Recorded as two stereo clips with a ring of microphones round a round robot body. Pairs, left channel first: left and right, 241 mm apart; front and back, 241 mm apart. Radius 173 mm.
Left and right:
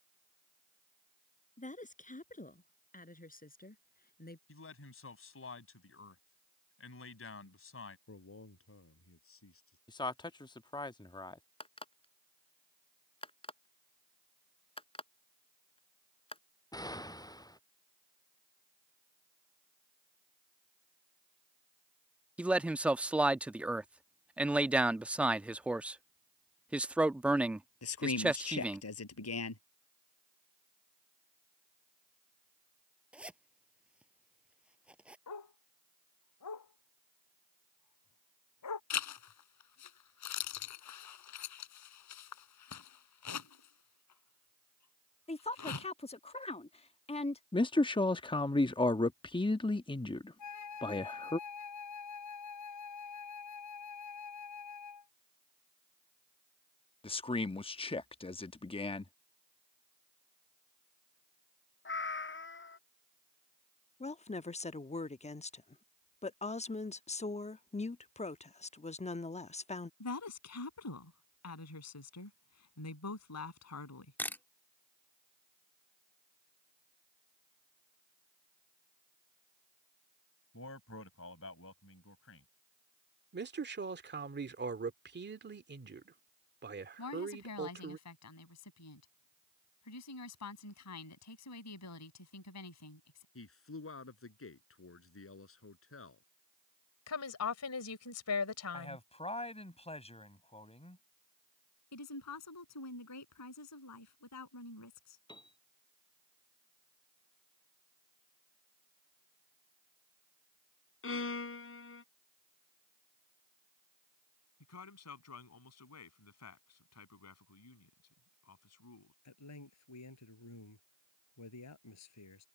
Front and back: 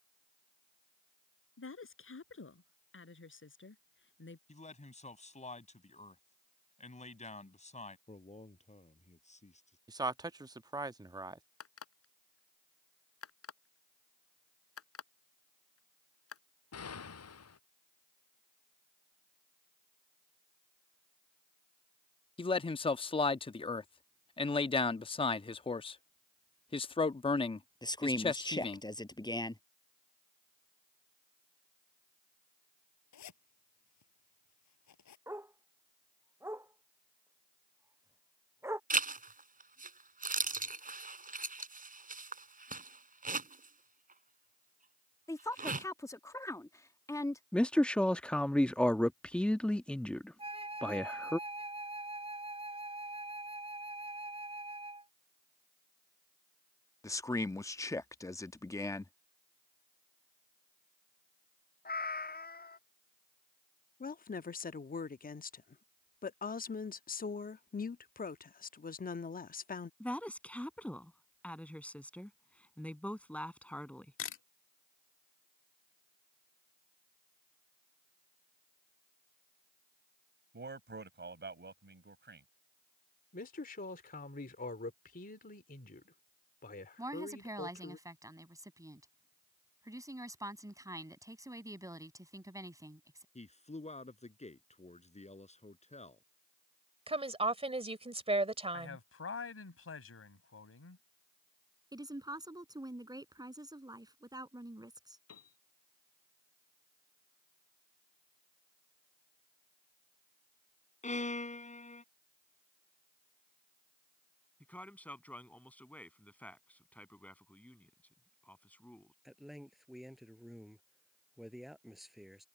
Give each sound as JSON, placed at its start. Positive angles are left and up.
{"t": 1.6, "sound": "a woman speaking", "azimuth_deg": 30}
{"t": 4.5, "sound": "a man speaking", "azimuth_deg": 60}
{"t": 8.1, "sound": "a man speaking", "azimuth_deg": 60}
{"t": 9.9, "sound": "a man speaking", "azimuth_deg": 130}
{"t": 11.6, "sound": "an alarm clock", "azimuth_deg": 20}
{"t": 16.7, "sound": "an explosion", "azimuth_deg": 15}
{"t": 22.4, "sound": "a man speaking", "azimuth_deg": -15}
{"t": 27.8, "sound": "a man speaking", "azimuth_deg": 75}
{"t": 33.1, "sound": "a zipper", "azimuth_deg": -5}
{"t": 35.3, "sound": "a dog barking", "azimuth_deg": 100}
{"t": 38.9, "sound": "a zipper", "azimuth_deg": 125}
{"t": 45.3, "sound": "a woman speaking", "azimuth_deg": 65}
{"t": 47.5, "sound": "a man speaking", "azimuth_deg": 80}
{"t": 50.4, "sound": "a flute", "azimuth_deg": 115}
{"t": 57.0, "sound": "a man speaking", "azimuth_deg": 60}
{"t": 61.9, "sound": "a cat meowing", "azimuth_deg": 50}
{"t": 64.0, "sound": "a woman speaking", "azimuth_deg": 40}
{"t": 70.0, "sound": "a woman speaking", "azimuth_deg": 85}
{"t": 74.2, "sound": "a camera shutter", "azimuth_deg": 10}
{"t": 80.5, "sound": "a man speaking", "azimuth_deg": 135}
{"t": 83.3, "sound": "a man speaking", "azimuth_deg": -55}
{"t": 87.0, "sound": "a woman speaking", "azimuth_deg": 105}
{"t": 93.3, "sound": "a man speaking", "azimuth_deg": 60}
{"t": 97.1, "sound": "a woman speaking", "azimuth_deg": 115}
{"t": 98.7, "sound": "a man speaking", "azimuth_deg": 25}
{"t": 101.9, "sound": "a woman speaking", "azimuth_deg": 105}
{"t": 105.3, "sound": "a piano", "azimuth_deg": 20}
{"t": 111.0, "sound": "a violin", "azimuth_deg": 60}
{"t": 114.6, "sound": "a man speaking", "azimuth_deg": 85}
{"t": 119.2, "sound": "a man speaking", "azimuth_deg": 90}